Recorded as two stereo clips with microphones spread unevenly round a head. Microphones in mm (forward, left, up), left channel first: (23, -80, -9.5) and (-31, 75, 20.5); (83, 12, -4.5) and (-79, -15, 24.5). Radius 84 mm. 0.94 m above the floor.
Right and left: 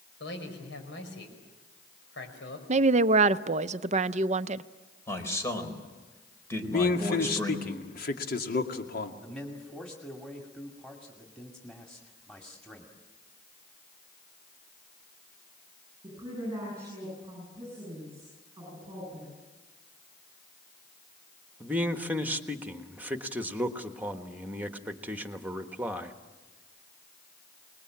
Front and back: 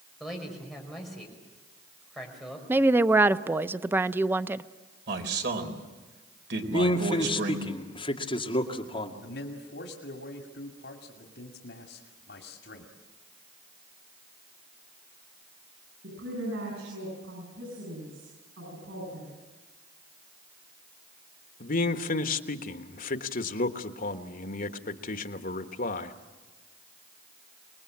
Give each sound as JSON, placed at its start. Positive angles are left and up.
{"t": 0.2, "sound": "a man speaking", "azimuth_deg": -80, "distance_m": 5.5}
{"t": 2.7, "sound": "a woman speaking", "azimuth_deg": 105, "distance_m": 0.5}
{"t": 5.1, "sound": "a man speaking", "azimuth_deg": -145, "distance_m": 4.0}
{"t": 6.6, "sound": "a man speaking", "azimuth_deg": -45, "distance_m": 2.0}
{"t": 9.2, "sound": "a man speaking", "azimuth_deg": 15, "distance_m": 2.5}
{"t": 16.0, "sound": "a woman speaking", "azimuth_deg": 180, "distance_m": 10.0}
{"t": 21.6, "sound": "a man speaking", "azimuth_deg": 25, "distance_m": 1.3}